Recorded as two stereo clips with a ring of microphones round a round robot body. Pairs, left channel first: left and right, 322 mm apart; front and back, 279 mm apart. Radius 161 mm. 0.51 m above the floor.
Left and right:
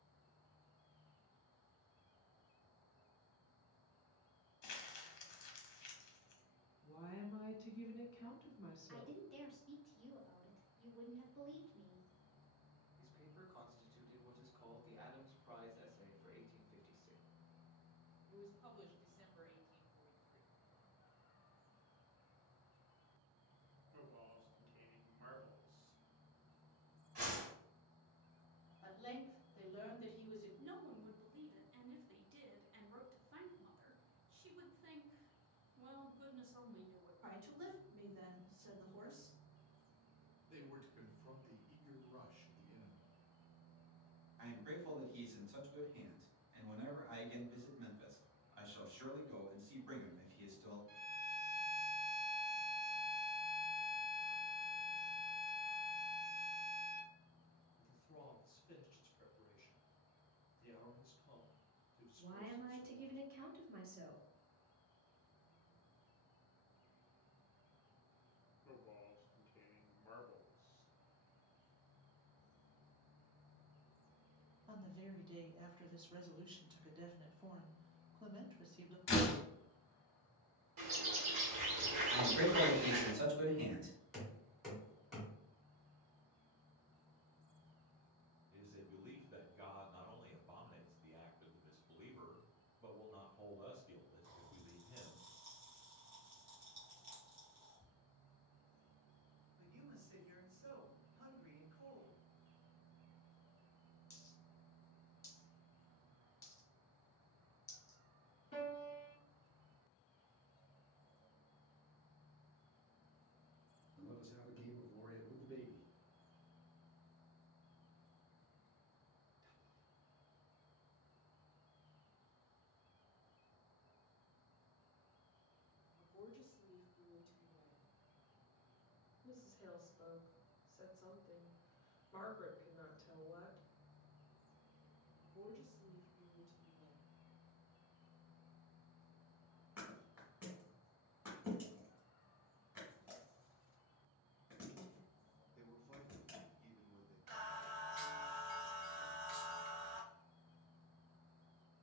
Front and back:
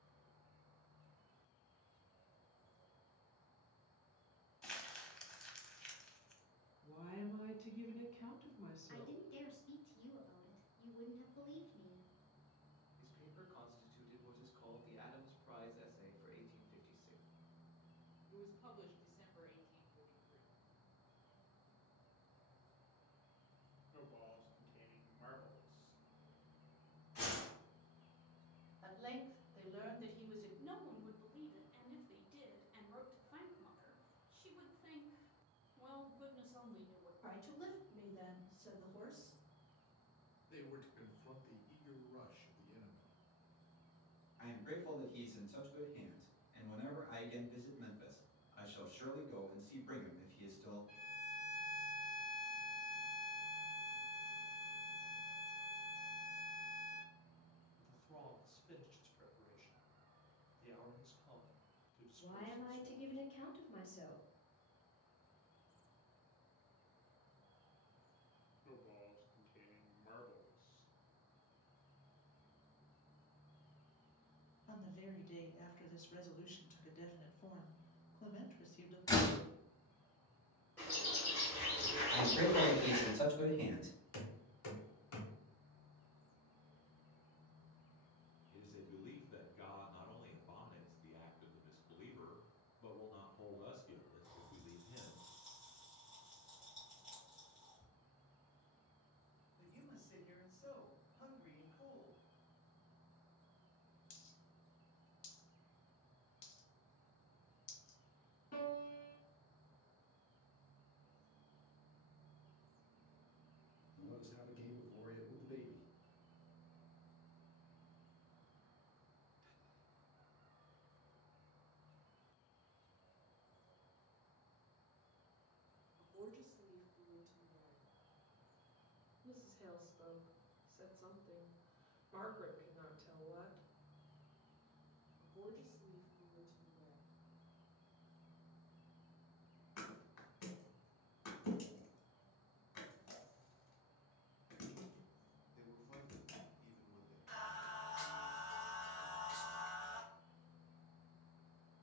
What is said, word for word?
Why am I to give an account of I myself? didn't dare speak to you about it. You wouldn't have believed me. His paper constituted what is called the Adams Prize Essay for eighteen fifty-six. It was published December eighteen forty-three. A vase containing marbles. At length they learned that he was a No one would believe it, and if they did and wrote to thank Mother, she would think, well, goodness only knew what. Try to lift me then, said the horse. They were to confront the eager rush of the enemy. I am grateful that he is in such good hands, and whenever I again visit Memphis, I shall surely go and see Brigham if he is still. The throngs finished its preparation. The hour has come to disperse. Why am I to give an account of myself? A vase containing marbles. On the very day after this resolution took a definite form, Clement received a I am grateful that he is in such good hands. It is a belief that God not only abominates the act of the misbeliever, but will not hold us guiltless if we leave him. But you must sit here and sew, hungry and cold. Let us have a game of laureate with the baby. A gorgeous leaf blew into the air. Missus Hale spoke, said something. Margaret could not tell what. A gorgeous leaf blew into the air. They were fighting, even within.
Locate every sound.
4.6 s crumpling: 90° left, 0.8 m
6.8 s a woman speaking: 55° left, 1.1 m
8.9 s a woman speaking: straight ahead, 1.1 m
13.0 s a man speaking: 15° right, 1.4 m
18.3 s a woman speaking: 75° right, 1.1 m
23.9 s a man speaking: 65° right, 1.0 m
27.1 s a whoosh: 45° right, 1.8 m
28.8 s a woman speaking: 115° left, 1.2 m
30.6 s a woman speaking: 95° right, 0.8 m
37.2 s a woman speaking: 80° right, 1.4 m
40.5 s a man speaking: 35° right, 1.2 m
44.4 s a man speaking: 60° right, 1.9 m
50.9 s a violin: 90° right, 1.1 m
57.8 s a man speaking: 85° left, 1.1 m
62.2 s a woman speaking: 55° right, 0.9 m
68.6 s a man speaking: 15° left, 0.7 m
74.7 s a woman speaking: 30° right, 0.7 m
79.1 s a door slam: 70° left, 0.9 m
80.8 s a bird: 85° right, 1.4 m
82.1 s a man speaking: 75° right, 1.9 m
84.1 s knocking: straight ahead, 1.7 m
88.5 s a man speaking: 5° right, 1.7 m
94.2 s a pop: 90° right, 1.4 m
99.6 s a man speaking: 65° right, 1.8 m
104.1 s a dropped coin: 10° left, 1.0 m
108.5 s a piano: 35° left, 1.4 m
114.0 s a man speaking: 15° left, 1.2 m
119.4 s whispering: 165° right, 1.2 m
126.0 s a woman speaking: 150° left, 0.7 m
129.2 s a woman speaking: 145° left, 1.0 m
135.2 s a woman speaking: 120° right, 0.9 m
139.8 s a thud: 5° right, 1.2 m
145.6 s a man speaking: 5° left, 1.2 m
147.3 s singing: 90° right, 1.3 m